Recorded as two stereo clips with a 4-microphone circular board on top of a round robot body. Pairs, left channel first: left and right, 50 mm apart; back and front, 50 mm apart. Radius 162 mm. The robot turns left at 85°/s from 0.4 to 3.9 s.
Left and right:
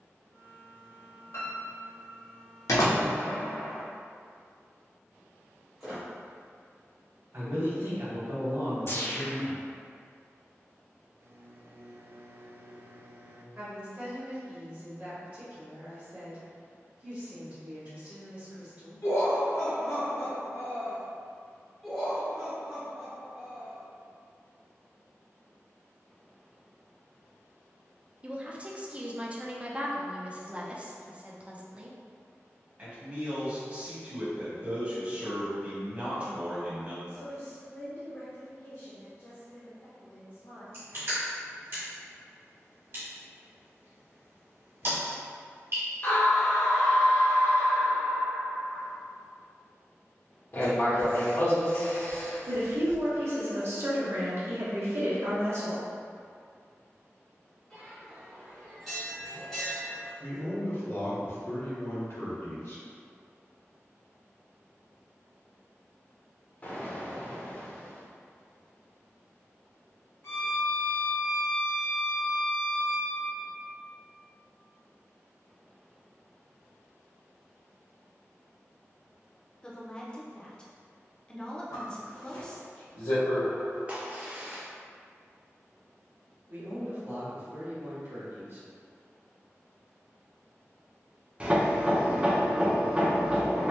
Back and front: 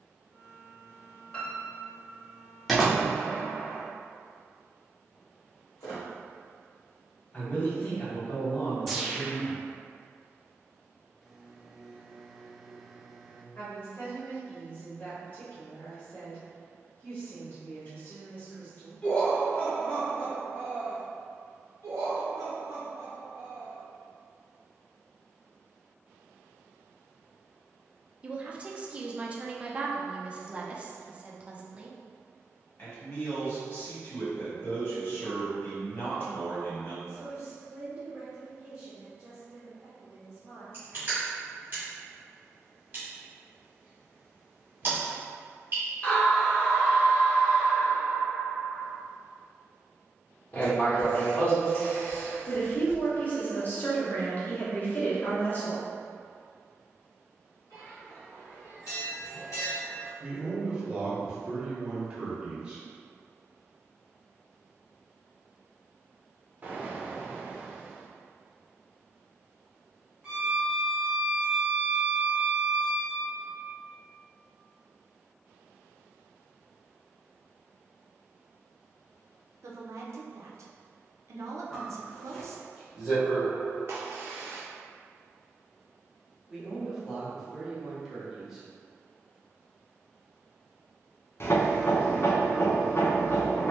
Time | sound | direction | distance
1.3 | a piano | 115° left | 0.9 m
2.7 | a door slam | 90° left | 0.5 m
5.8 | a squeak | 170° right | 0.8 m
7.3 | a man speaking | 125° right | 1.4 m
8.9 | a whoosh | 90° left | 0.8 m
11.2 | a microwave | 85° right | 0.6 m
13.6 | a woman speaking | 145° right | 1.2 m
19.0 | laughter | 110° left | 0.6 m
21.8 | laughter | 5° right | 0.6 m
28.2 | a woman speaking | 45° right | 0.6 m
32.8 | a man speaking | 145° right | 1.3 m
37.0 | a woman speaking | 65° left | 0.8 m
40.7 | crushing | 55° right | 1.4 m
46.0 | a scream | 120° left | 1.4 m
50.5 | writing | 125° left | 1.2 m
52.5 | a woman speaking | 125° right | 0.8 m
57.7 | a bell | 170° left | 1.0 m
60.2 | a man speaking | 70° left | 1.2 m
66.6 | an explosion | 40° left | 0.9 m
70.2 | a violin | 65° left | 1.3 m
79.6 | a woman speaking | 15° left | 0.6 m
81.7 | a zipper | 80° left | 0.5 m
83.9 | a crack | 35° right | 0.9 m
86.5 | a man speaking | 80° right | 1.2 m
91.4 | hammering | 155° right | 0.6 m